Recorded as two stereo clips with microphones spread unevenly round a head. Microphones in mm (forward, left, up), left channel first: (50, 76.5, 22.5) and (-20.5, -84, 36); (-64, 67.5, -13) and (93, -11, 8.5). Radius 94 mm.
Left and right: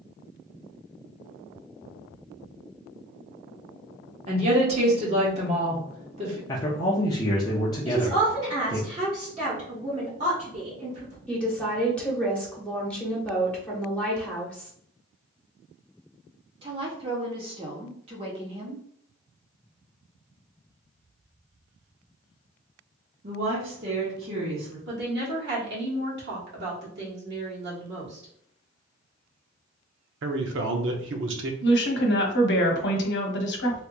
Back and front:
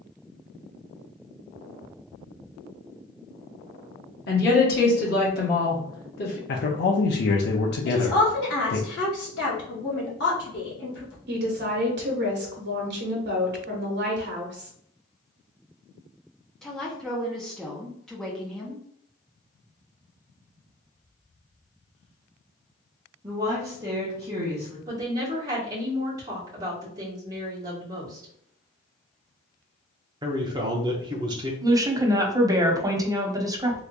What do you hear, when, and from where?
4.3 s a woman speaking: 165° right, 1.2 m
6.5 s a man speaking: 135° left, 0.6 m
7.8 s a woman speaking: 170° right, 1.4 m
11.3 s a woman speaking: 20° right, 1.3 m
16.6 s a woman speaking: 110° right, 0.8 m
23.2 s a woman speaking: 90° right, 1.0 m
24.9 s a woman speaking: 95° right, 1.4 m
30.2 s a man speaking: 95° right, 0.7 m
31.6 s a woman speaking: 40° left, 0.9 m